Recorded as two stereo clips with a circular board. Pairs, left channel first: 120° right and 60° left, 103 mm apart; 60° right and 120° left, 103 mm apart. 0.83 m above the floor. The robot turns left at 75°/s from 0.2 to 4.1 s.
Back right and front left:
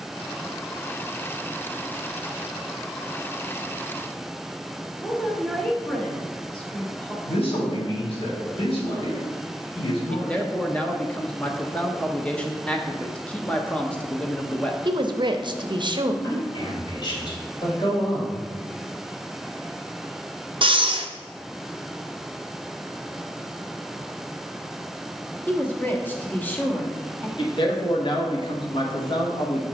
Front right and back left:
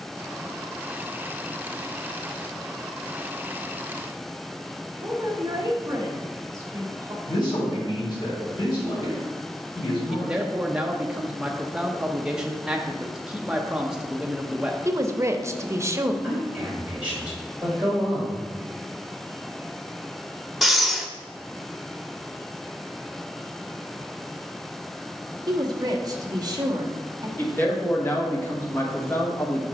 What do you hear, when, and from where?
5.0 s a woman speaking: 165° left, 1.2 m
7.2 s a man speaking: 100° right, 3 m
10.1 s a man speaking: 175° right, 0.7 m
14.8 s a woman speaking: 70° left, 0.6 m
16.2 s a man speaking: 165° right, 3.5 m
20.6 s breathing: 30° left, 0.6 m
25.5 s a woman speaking: 170° left, 1.2 m
27.4 s a man speaking: 125° right, 1.4 m